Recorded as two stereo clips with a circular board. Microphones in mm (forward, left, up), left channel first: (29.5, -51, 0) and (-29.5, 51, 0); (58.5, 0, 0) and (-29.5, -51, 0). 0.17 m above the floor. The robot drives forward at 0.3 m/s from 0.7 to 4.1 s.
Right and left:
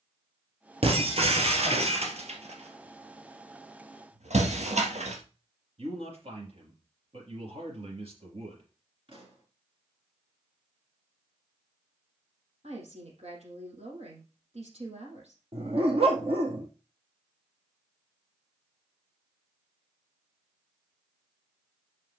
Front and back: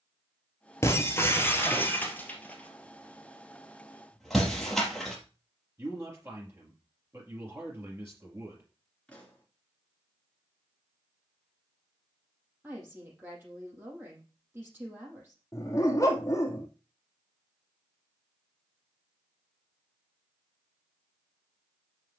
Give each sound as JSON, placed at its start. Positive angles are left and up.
{"t": 0.8, "sound": "breaking glass", "azimuth_deg": 90, "distance_m": 2.0}
{"t": 5.8, "sound": "a man speaking", "azimuth_deg": 145, "distance_m": 4.0}
{"t": 9.1, "sound": "a pop", "azimuth_deg": 105, "distance_m": 2.5}
{"t": 12.6, "sound": "a woman speaking", "azimuth_deg": 140, "distance_m": 4.5}
{"t": 15.5, "sound": "a dog barking", "azimuth_deg": 90, "distance_m": 1.6}